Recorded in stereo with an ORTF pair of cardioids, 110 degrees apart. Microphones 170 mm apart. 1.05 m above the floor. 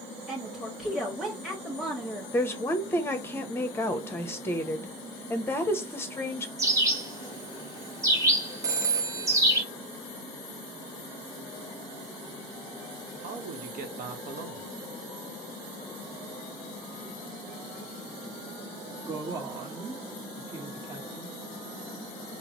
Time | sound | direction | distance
0.3 | a woman speaking | straight ahead | 1.2 m
2.3 | a woman speaking | 15° left | 0.8 m
6.6 | a bird | 20° right | 0.9 m
8.6 | a phone ringing | 20° right | 0.5 m
13.2 | a man speaking | 60° right | 0.9 m
19.1 | a woman speaking | 25° right | 1.3 m